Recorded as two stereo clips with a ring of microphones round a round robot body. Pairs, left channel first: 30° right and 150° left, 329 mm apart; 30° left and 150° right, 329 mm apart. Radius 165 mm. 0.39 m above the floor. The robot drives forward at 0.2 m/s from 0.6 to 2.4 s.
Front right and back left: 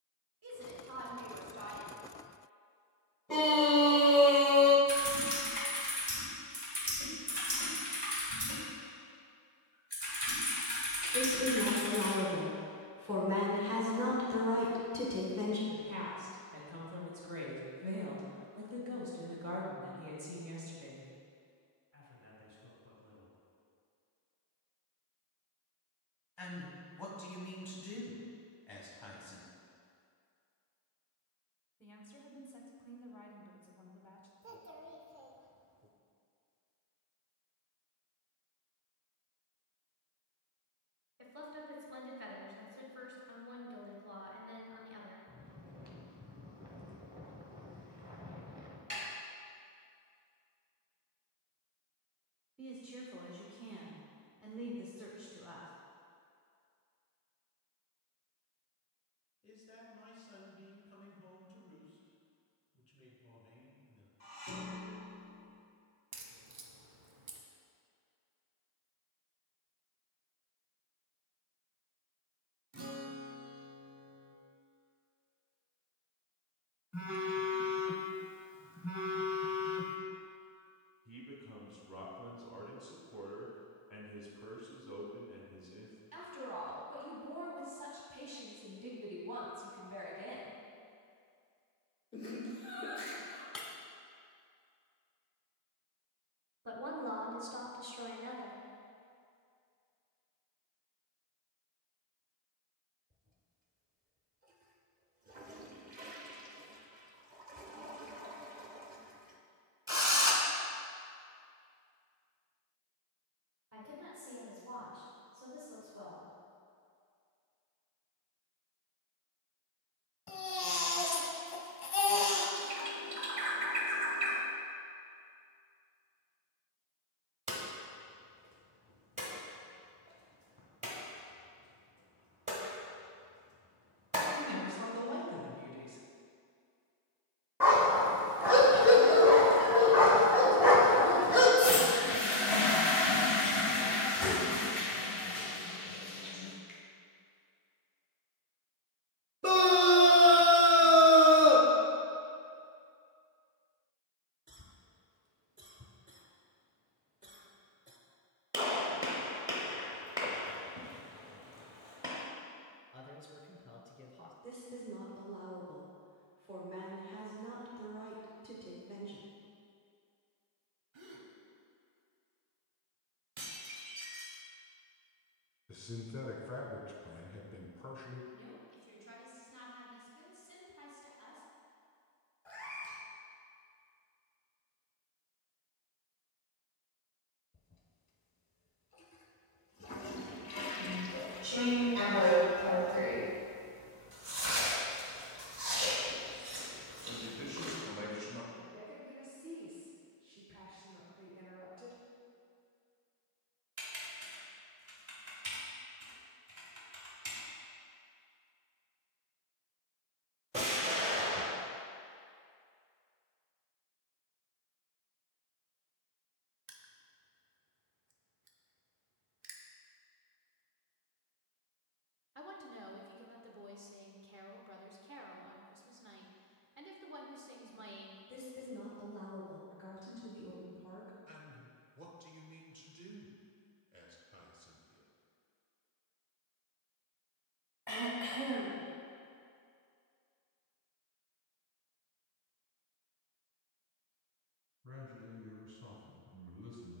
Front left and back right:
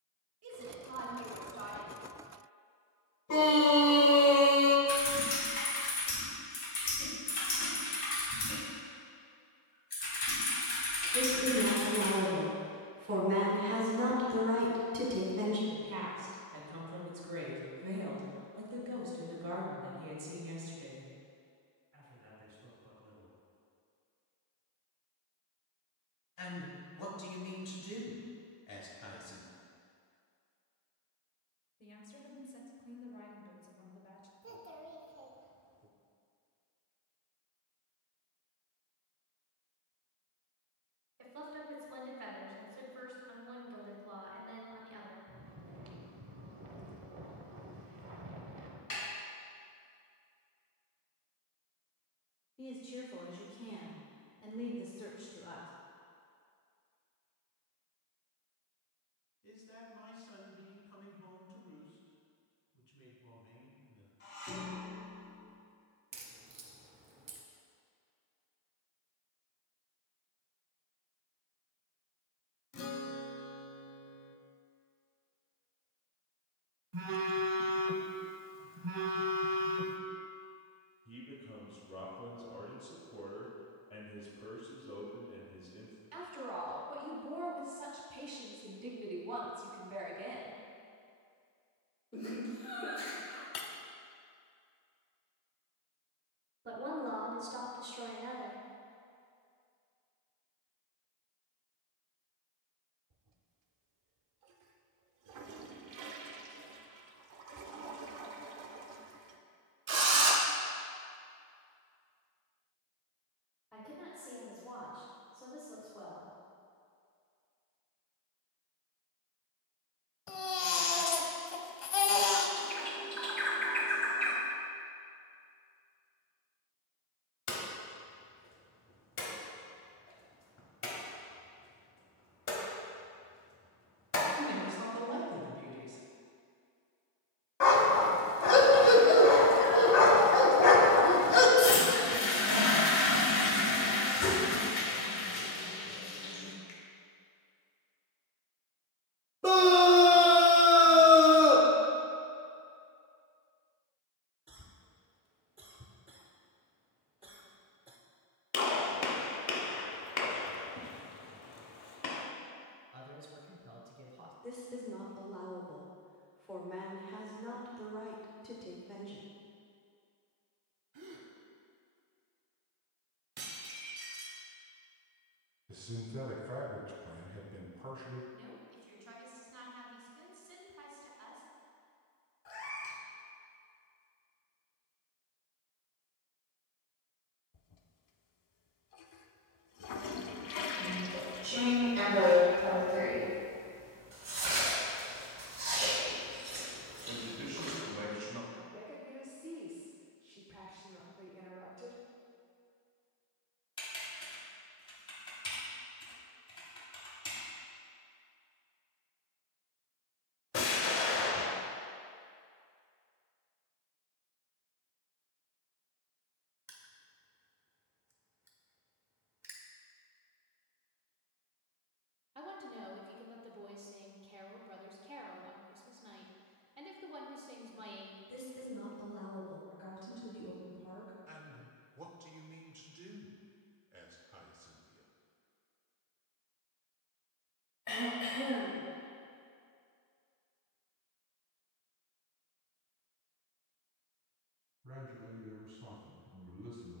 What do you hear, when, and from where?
0.4 s a woman speaking: straight behind, 1.6 m
3.3 s a scream: 60° left, 2 m
4.9 s typing on a keyboard: 90° left, 2 m
11.1 s a woman speaking: 135° right, 1.5 m
15.7 s a woman speaking: 165° right, 1.4 m
21.9 s a man speaking: straight behind, 2.0 m
26.4 s a man speaking: 55° left, 1.9 m
31.8 s a woman speaking: 50° left, 1.0 m
34.4 s a child speaking: straight behind, 0.7 m
41.2 s a woman speaking: 175° right, 1.5 m
45.3 s snoring: 135° right, 0.8 m
48.9 s a snare drum: 80° left, 2 m
52.6 s a woman speaking: 70° left, 0.8 m
59.4 s a man speaking: 30° left, 1.8 m
64.2 s dishes clattering: 90° left, 1.3 m
66.1 s a crack: 145° left, 0.9 m
72.7 s a guitar: 85° left, 0.6 m
76.9 s a phone buzzing: 125° right, 0.8 m
81.0 s a man speaking: 65° left, 1.5 m
86.1 s a woman speaking: 145° right, 1.9 m
92.1 s laughter: 5° left, 1.5 m
93.5 s breaking glass: 60° left, 0.8 m
96.7 s a woman speaking: 165° left, 1.2 m
103.1 s a toilet flushing: 150° right, 0.5 m
109.9 s a drill: 140° right, 0.8 m
113.7 s a woman speaking: 120° left, 1.6 m
120.3 s a baby crying: 40° left, 0.9 m
122.6 s a bird: 115° left, 1.0 m
127.5 s hammering: 80° left, 1.3 m
134.3 s a woman speaking: 175° right, 1.5 m
137.6 s a dog barking: 65° left, 0.9 m
141.6 s a toilet flushing: 55° left, 1.2 m
146.7 s a finger snap: 65° left, 1.3 m
149.4 s a scream: 135° left, 1.0 m
154.5 s a cough: 165° left, 0.8 m
158.5 s a gunshot: 70° left, 0.8 m
162.9 s a man speaking: 120° right, 1.1 m
164.4 s a woman speaking: 120° left, 1.1 m
170.9 s a gasp: straight behind, 0.9 m
173.4 s dishes clattering: 155° left, 1.3 m
175.7 s a man speaking: 110° right, 0.8 m
178.3 s a woman speaking: 140° right, 1.7 m
182.4 s a cat meowing: 55° left, 1.2 m
187.5 s a toilet flushing: 40° left, 0.5 m
190.8 s chewing: 140° left, 2 m
197.1 s a man speaking: 165° right, 1.4 m
198.5 s a woman speaking: 140° left, 1.3 m
203.8 s typing on a keyboard: 105° left, 1.5 m
210.5 s an explosion: 80° left, 0.6 m
216.7 s crushing: 130° left, 0.6 m
222.3 s a woman speaking: 150° left, 0.9 m
228.3 s a woman speaking: 25° left, 1.9 m
229.7 s a woman speaking: 50° left, 2.5 m
231.3 s a man speaking: 175° left, 0.8 m
237.9 s throat clearing: 50° left, 1.3 m
244.8 s a man speaking: 165° right, 2.0 m